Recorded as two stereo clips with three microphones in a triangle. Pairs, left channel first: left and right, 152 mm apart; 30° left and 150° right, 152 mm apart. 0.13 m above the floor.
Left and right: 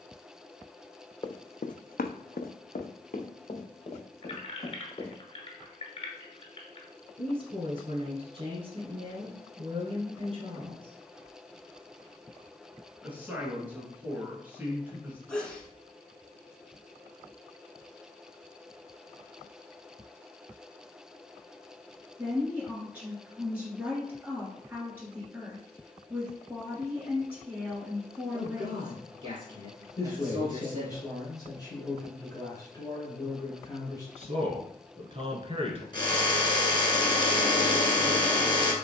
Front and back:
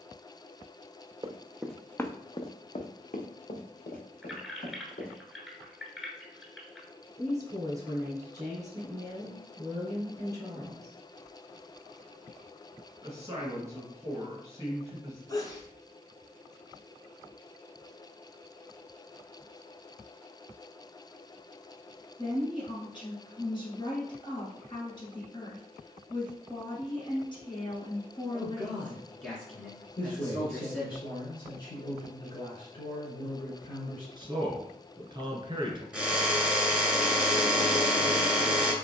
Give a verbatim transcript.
These boys were named James McNeil, William, and Charles. A silence of horror seemed to possess. Then the otter comes right up out of the earth, with body and tail and four oh, legs. God, gasped Kenneth. This way, soldier said Miss Lawrence, and she opened the glass door, and Mildred found her. So, the Tom Perry took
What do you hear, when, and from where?
1.2 s running footsteps: 150° left, 0.6 m; by 5.2 s 40° left, 2 m
4.2 s keys jangling: 120° left, 1.1 m
7.2 s a woman speaking: 100° right, 1.5 m
13.0 s a man speaking: 150° right, 1.3 m
15.3 s a sneeze: 15° left, 1.1 m
22.2 s a woman speaking: 15° right, 2.5 m
28.3 s a man speaking: 55° right, 1.9 m
30.0 s a man speaking: 50° left, 1.9 m
34.2 s a man speaking: 110° right, 1.4 m
35.9 s a drill: 130° left, 1.2 m